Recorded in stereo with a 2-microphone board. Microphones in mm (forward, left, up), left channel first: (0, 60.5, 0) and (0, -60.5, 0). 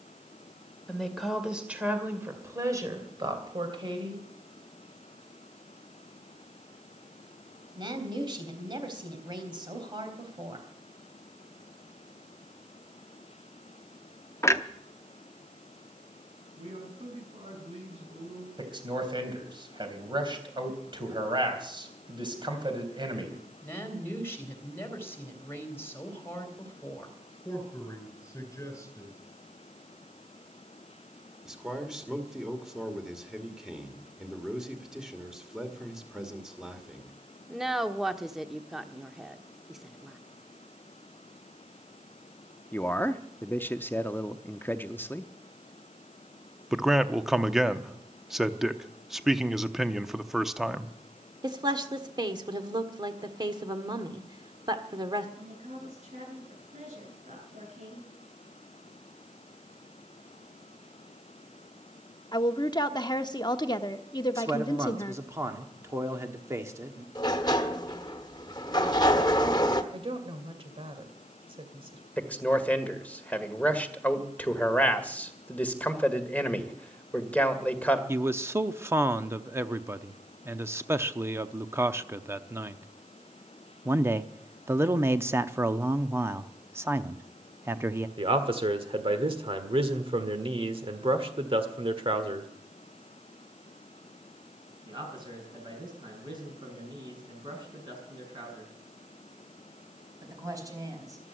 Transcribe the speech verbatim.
And they call this traveling for pleasure, thought poor Katy. Nan knew she had never seen it rain so hard before. We are thirty-five leagues below. Six North Enders, having rushed out to harass the discomfited enemy. Nan knew she had never seen it rain so hard before. Porphyry suggested. The squire smote the oak floor with his heavy cane, and the rosy petitioners fled from his presence laughing. Now what is it you've got in your head? He said, laughing. You are? The bishop said a little incredulously. But Grant will come again, said Dick, speaking his opinion for the first time. His fleshless face would have looked like the face of a mummy, but for the rest of the comes traveling for pleasure, thought poor Katy. I will root out the heresy altogether, either by convincing her... Sweat of months was upon it. Toil had defaced it. I don't know much about it, said Missus Six North Enders, having rushed out to harass the discomfited enemy, were gallantly cut. He was so fond of everybody, and especially of Lukashka that night. One day, the little maid sat for a long while, silent, after he had... The officers had by this time risen from their knees and brushed the dust from their trousers. The officers had by this time risen from their knees and brushed the dust from their trousers. But the question is,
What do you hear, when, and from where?
0.9 s a woman speaking: 5° left (ahead or behind), 2.5 m; by 4.2 s 45° right (ahead or behind), 3.5 m
7.8 s a woman speaking: 40° right (ahead or behind), 3 m
14.4 s a clunk: 25° left (ahead or behind), 0.7 m
16.6 s a man speaking: 55° right (ahead or behind), 5.5 m
18.6 s a man speaking: 40° right (ahead or behind), 3.5 m
23.6 s a woman speaking: 20° left (ahead or behind), 3.5 m
27.4 s a man speaking: 20° left (ahead or behind), 6 m
31.4 s a man speaking: 5° right (ahead or behind), 2 m
37.5 s a woman speaking: centre (ahead or behind), 1.1 m
42.7 s a man speaking: 20° left (ahead or behind), 0.7 m
46.7 s a man speaking: centre (ahead or behind), 0.8 m
51.4 s a woman speaking: 35° right (ahead or behind), 1.6 m
55.4 s a woman speaking: 80° right, 10 m
62.3 s a woman speaking: 40° left (ahead or behind), 0.9 m
64.3 s a man speaking: 20° right (ahead or behind), 1.5 m
67.2 s a sliding door: 35° left (ahead or behind), 1.2 m
69.9 s a woman speaking: 50° right (ahead or behind), 2.5 m
72.2 s a man speaking: 15° left (ahead or behind), 1.7 m
78.1 s a man speaking: 20° right (ahead or behind), 0.7 m
83.8 s a man speaking: 20° right (ahead or behind), 0.6 m
88.2 s a man speaking: 45° right (ahead or behind), 1.6 m
94.8 s a man speaking: 40° right (ahead or behind), 5 m
100.2 s a woman speaking: 30° right (ahead or behind), 4 m